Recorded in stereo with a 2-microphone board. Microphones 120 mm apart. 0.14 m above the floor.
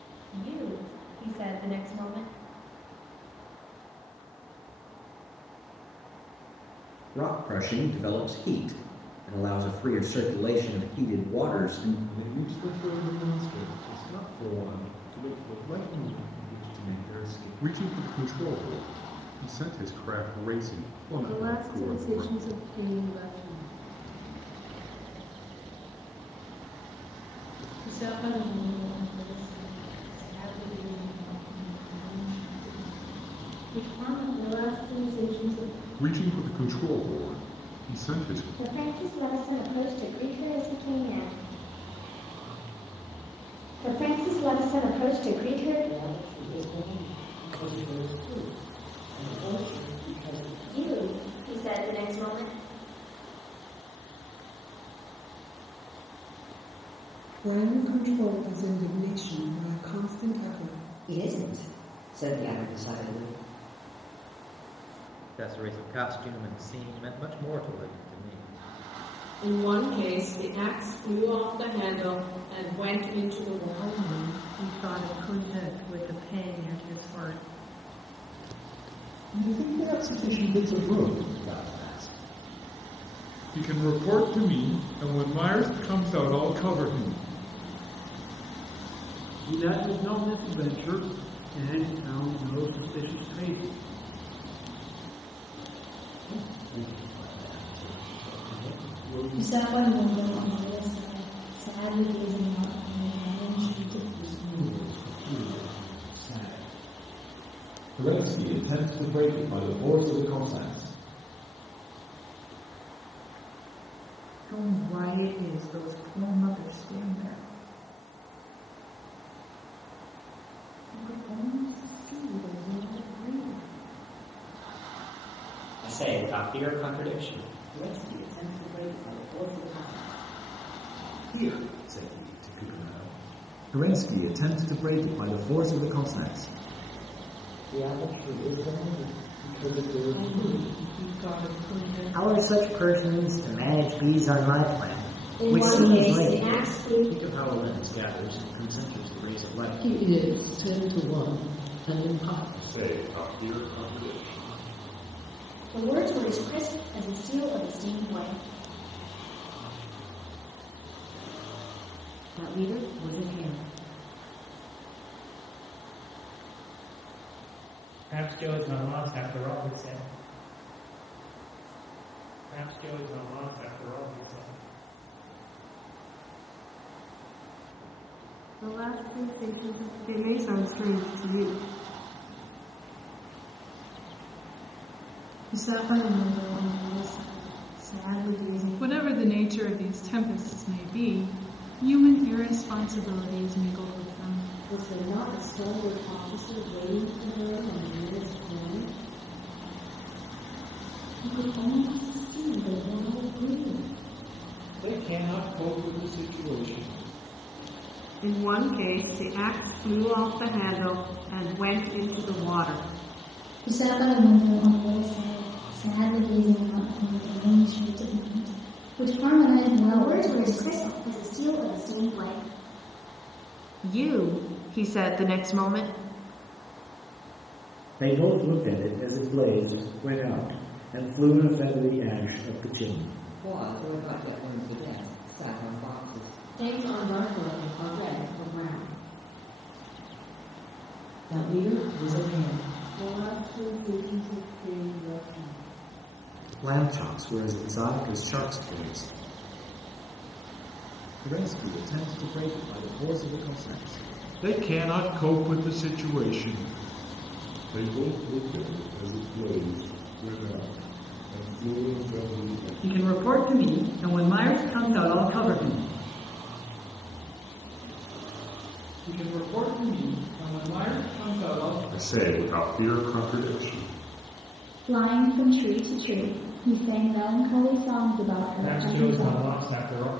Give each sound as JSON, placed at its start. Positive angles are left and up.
{"t": 0.3, "sound": "a woman speaking", "side_deg": -65, "distance_m": 3.5}
{"t": 7.2, "sound": "a man speaking", "side_deg": 25, "distance_m": 1.9}
{"t": 12.1, "sound": "a man speaking", "side_deg": 35, "distance_m": 2.0}
{"t": 17.6, "sound": "a man speaking", "side_deg": -30, "distance_m": 1.4}
{"t": 21.3, "sound": "a woman speaking", "side_deg": -35, "distance_m": 1.2}
{"t": 27.9, "sound": "a woman speaking", "side_deg": 15, "distance_m": 3.0}
{"t": 34.4, "sound": "a woman speaking", "side_deg": 35, "distance_m": 2.5}
{"t": 36.0, "sound": "a man speaking", "side_deg": 25, "distance_m": 1.3}
{"t": 38.6, "sound": "a woman speaking", "side_deg": 55, "distance_m": 3.0}
{"t": 43.8, "sound": "a woman speaking", "side_deg": 5, "distance_m": 4.0}
{"t": 45.9, "sound": "a woman speaking", "side_deg": 40, "distance_m": 4.0}
{"t": 50.6, "sound": "a woman speaking", "side_deg": 5, "distance_m": 5.5}
{"t": 57.4, "sound": "a woman speaking", "side_deg": -60, "distance_m": 2.0}
{"t": 61.1, "sound": "a man speaking", "side_deg": -40, "distance_m": 4.0}
{"t": 65.4, "sound": "a man speaking", "side_deg": -5, "distance_m": 1.6}
{"t": 69.4, "sound": "a woman speaking", "side_deg": -55, "distance_m": 4.5}
{"t": 73.8, "sound": "a woman speaking", "side_deg": -10, "distance_m": 1.7}
{"t": 79.3, "sound": "a man speaking", "side_deg": -30, "distance_m": 3.5}
{"t": 83.5, "sound": "a man speaking", "side_deg": 5, "distance_m": 1.6}
{"t": 89.5, "sound": "a man speaking", "side_deg": 15, "distance_m": 1.5}
{"t": 96.3, "sound": "a man speaking", "side_deg": 40, "distance_m": 2.0}
{"t": 99.4, "sound": "a woman speaking", "side_deg": 40, "distance_m": 2.5}
{"t": 104.2, "sound": "a man speaking", "side_deg": 45, "distance_m": 4.5}
{"t": 108.0, "sound": "a man speaking", "side_deg": -35, "distance_m": 4.0}
{"t": 114.5, "sound": "a woman speaking", "side_deg": -30, "distance_m": 1.9}
{"t": 120.9, "sound": "a woman speaking", "side_deg": -10, "distance_m": 2.5}
{"t": 125.8, "sound": "a man speaking", "side_deg": 0, "distance_m": 3.5}
{"t": 127.7, "sound": "a man speaking", "side_deg": 20, "distance_m": 4.0}
{"t": 131.3, "sound": "a man speaking", "side_deg": 30, "distance_m": 2.5}
{"t": 133.7, "sound": "a man speaking", "side_deg": -30, "distance_m": 1.2}
{"t": 137.7, "sound": "a woman speaking", "side_deg": 15, "distance_m": 3.5}
{"t": 140.1, "sound": "a woman speaking", "side_deg": -10, "distance_m": 2.5}
{"t": 142.1, "sound": "a man speaking", "side_deg": -25, "distance_m": 1.4}
{"t": 145.4, "sound": "a woman speaking", "side_deg": 60, "distance_m": 5.0}
{"t": 147.1, "sound": "a man speaking", "side_deg": 45, "distance_m": 1.6}
{"t": 149.8, "sound": "a woman speaking", "side_deg": 40, "distance_m": 1.7}
{"t": 152.5, "sound": "a man speaking", "side_deg": -50, "distance_m": 1.9}
{"t": 155.7, "sound": "a woman speaking", "side_deg": -35, "distance_m": 3.0}
{"t": 162.4, "sound": "a woman speaking", "side_deg": -10, "distance_m": 1.3}
{"t": 168.1, "sound": "a man speaking", "side_deg": -15, "distance_m": 3.0}
{"t": 172.5, "sound": "a man speaking", "side_deg": -15, "distance_m": 3.5}
{"t": 178.6, "sound": "a woman speaking", "side_deg": -15, "distance_m": 1.4}
{"t": 180.1, "sound": "a woman speaking", "side_deg": -20, "distance_m": 1.1}
{"t": 185.5, "sound": "a woman speaking", "side_deg": -30, "distance_m": 1.5}
{"t": 188.8, "sound": "a woman speaking", "side_deg": -5, "distance_m": 1.2}
{"t": 194.7, "sound": "a woman speaking", "side_deg": 60, "distance_m": 3.5}
{"t": 201.2, "sound": "a woman speaking", "side_deg": 45, "distance_m": 3.0}
{"t": 204.8, "sound": "a man speaking", "side_deg": -55, "distance_m": 2.5}
{"t": 208.2, "sound": "a woman speaking", "side_deg": 15, "distance_m": 1.1}
{"t": 213.7, "sound": "a woman speaking", "side_deg": 35, "distance_m": 2.5}
{"t": 219.9, "sound": "a woman speaking", "side_deg": 35, "distance_m": 1.5}
{"t": 223.8, "sound": "a woman speaking", "side_deg": 0, "distance_m": 1.1}
{"t": 228.0, "sound": "a man speaking", "side_deg": -20, "distance_m": 2.0}
{"t": 233.4, "sound": "a woman speaking", "side_deg": -55, "distance_m": 2.0}
{"t": 236.6, "sound": "a woman speaking", "side_deg": 55, "distance_m": 4.5}
{"t": 241.3, "sound": "a woman speaking", "side_deg": 0, "distance_m": 6.0}
{"t": 243.0, "sound": "a woman speaking", "side_deg": -40, "distance_m": 2.0}
{"t": 246.6, "sound": "a man speaking", "side_deg": -35, "distance_m": 1.4}
{"t": 251.2, "sound": "a man speaking", "side_deg": -35, "distance_m": 1.4}
{"t": 254.4, "sound": "a man speaking", "side_deg": -5, "distance_m": 1.5}
{"t": 257.7, "sound": "a man speaking", "side_deg": -25, "distance_m": 2.5}
{"t": 262.8, "sound": "a man speaking", "side_deg": 15, "distance_m": 1.8}
{"t": 269.1, "sound": "a man speaking", "side_deg": -15, "distance_m": 3.0}
{"t": 271.9, "sound": "a man speaking", "side_deg": 35, "distance_m": 1.4}
{"t": 274.9, "sound": "a woman speaking", "side_deg": -40, "distance_m": 2.0}
{"t": 278.6, "sound": "a man speaking", "side_deg": -50, "distance_m": 2.5}